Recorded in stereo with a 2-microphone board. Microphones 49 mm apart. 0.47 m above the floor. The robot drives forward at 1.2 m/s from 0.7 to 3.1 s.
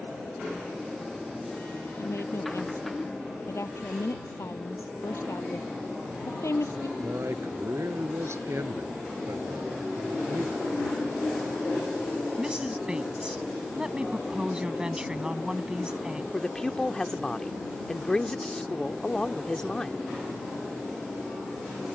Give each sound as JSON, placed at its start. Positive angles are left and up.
{"t": 2.0, "sound": "a woman speaking", "side_deg": 70}
{"t": 7.0, "sound": "a man speaking", "side_deg": -70}
{"t": 12.4, "sound": "a woman speaking", "side_deg": -15}
{"t": 16.3, "sound": "a man speaking", "side_deg": 15}